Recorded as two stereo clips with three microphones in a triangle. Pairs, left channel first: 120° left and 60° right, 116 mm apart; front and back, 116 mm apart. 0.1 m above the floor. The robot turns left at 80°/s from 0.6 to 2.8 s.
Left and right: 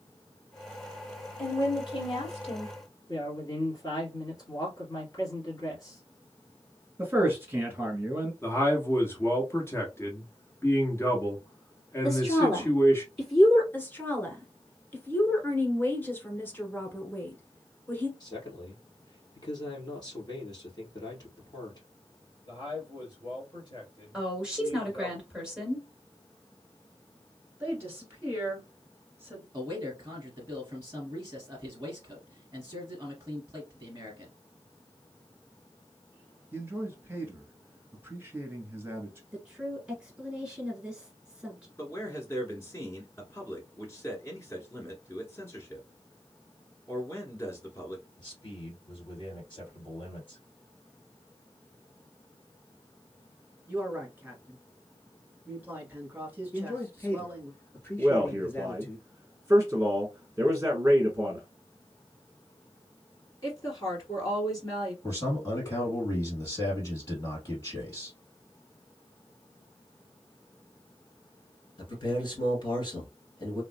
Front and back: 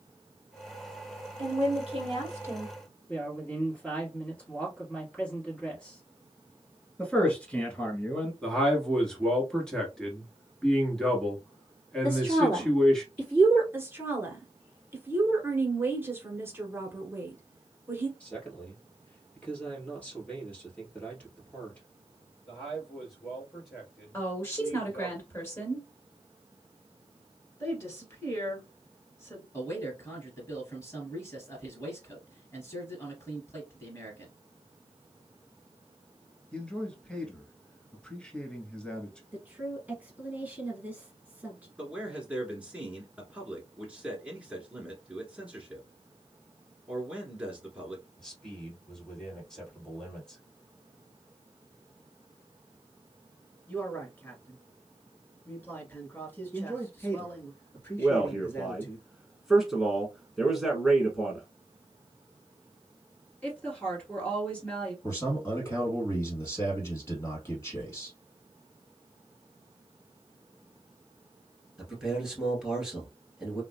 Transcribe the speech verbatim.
And when the king asked him, "We are within five minutes' walk of my present address." "The first can't harm you, and..." The hive was well protected, being double, and Estralla, the situation... If you were Estralla, if you were earning wages from Mister Robert Wade, would he... Secondly, because I am not so vain as to think that I took the part. The hive was well protected. Oh, she's not a grand person. They disappear, said... A waiter conjured the bill from some recess of his waistcoat and served it on a clean plate to the American. He enjoys Pater, appreciating his attitude. The true explanation of this subject. But where has there been seen a public which set any such limit to its censorship? Or when does the public... Speed was within acceptable limits. You are right, Captain, replied Pencroft, his chest swelling. Well, he replied, first of all, there was that raid upon it. If the heart were always malleable. For some unaccountable reason, the savages did not give chase. I prepared a small parcel, and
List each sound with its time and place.
1.4 s a woman speaking: 160° right, 2.5 m; by 2.8 s 95° left, 2.5 m
3.1 s a woman speaking: 75° left, 2 m
7.0 s a man speaking: 50° right, 1.1 m
8.4 s a man speaking: 75° left, 1.2 m
12.0 s a woman speaking: 70° left, 2 m
13.7 s a woman speaking: 160° left, 1.1 m
18.2 s a man speaking: 75° left, 2 m
22.5 s a man speaking: 95° left, 2 m
24.1 s a woman speaking: 10° left, 1.8 m
27.6 s a woman speaking: 15° right, 1.3 m
29.5 s a man speaking: 30° right, 1.4 m
36.5 s a man speaking: 65° right, 1.1 m
39.3 s a woman speaking: 130° right, 1.5 m
41.8 s a man speaking: 115° left, 1.1 m
48.2 s a man speaking: 85° left, 2.5 m
53.7 s a man speaking: 25° right, 1.2 m
56.5 s a man speaking: 60° left, 1.4 m
58.0 s a man speaking: 95° right, 1.4 m
63.4 s a woman speaking: 75° left, 2 m
65.0 s a man speaking: 65° left, 2.5 m
71.8 s a man speaking: 95° left, 1.9 m